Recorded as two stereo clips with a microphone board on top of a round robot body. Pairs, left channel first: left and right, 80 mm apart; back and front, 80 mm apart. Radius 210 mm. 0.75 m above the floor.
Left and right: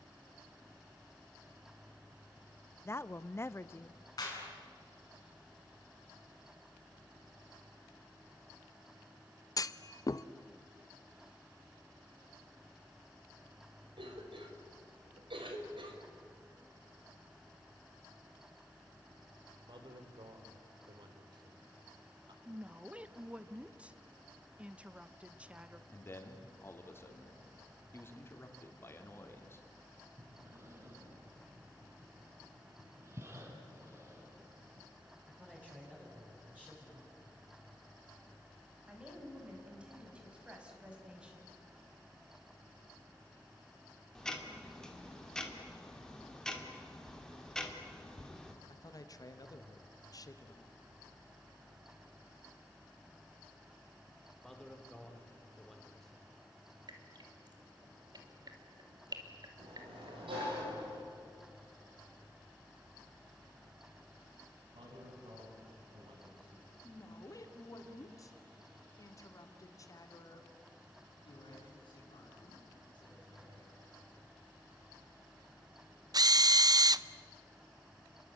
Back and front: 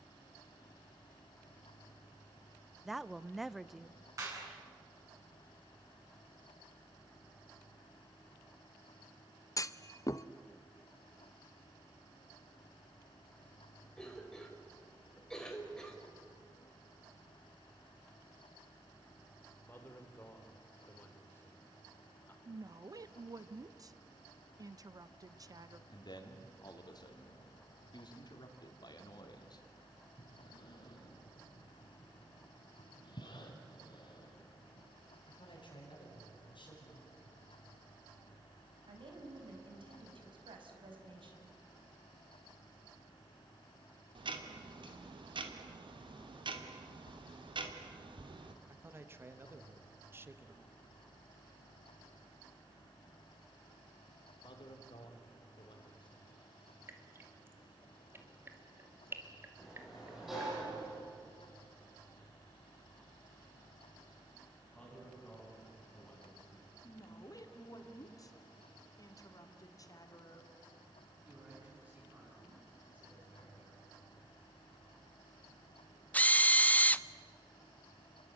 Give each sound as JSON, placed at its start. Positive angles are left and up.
{"t": 2.9, "sound": "a woman speaking", "azimuth_deg": 85, "distance_m": 1.0}
{"t": 4.2, "sound": "a clap", "azimuth_deg": 45, "distance_m": 8.0}
{"t": 9.6, "sound": "a clunk", "azimuth_deg": 135, "distance_m": 0.8}
{"t": 13.9, "sound": "a cough", "azimuth_deg": -100, "distance_m": 4.5}
{"t": 19.7, "sound": "a man speaking", "azimuth_deg": -115, "distance_m": 3.0}
{"t": 22.4, "sound": "a woman speaking", "azimuth_deg": -20, "distance_m": 1.2}
{"t": 25.9, "sound": "a man speaking", "azimuth_deg": 150, "distance_m": 3.0}
{"t": 30.2, "sound": "breathing", "azimuth_deg": -150, "distance_m": 3.0}
{"t": 35.3, "sound": "a man speaking", "azimuth_deg": -165, "distance_m": 6.5}
{"t": 38.9, "sound": "a woman speaking", "azimuth_deg": -15, "distance_m": 5.0}
{"t": 44.1, "sound": "ticking", "azimuth_deg": 10, "distance_m": 2.5}
{"t": 48.7, "sound": "a man speaking", "azimuth_deg": 55, "distance_m": 1.8}
{"t": 54.4, "sound": "a man speaking", "azimuth_deg": 175, "distance_m": 4.0}
{"t": 56.9, "sound": "dripping", "azimuth_deg": -60, "distance_m": 3.0}
{"t": 59.6, "sound": "a sliding door", "azimuth_deg": -85, "distance_m": 9.5}
{"t": 64.7, "sound": "a man speaking", "azimuth_deg": -105, "distance_m": 7.5}
{"t": 66.8, "sound": "a woman speaking", "azimuth_deg": 135, "distance_m": 2.5}
{"t": 71.2, "sound": "a man speaking", "azimuth_deg": 60, "distance_m": 7.0}
{"t": 76.1, "sound": "a drill", "azimuth_deg": -110, "distance_m": 0.8}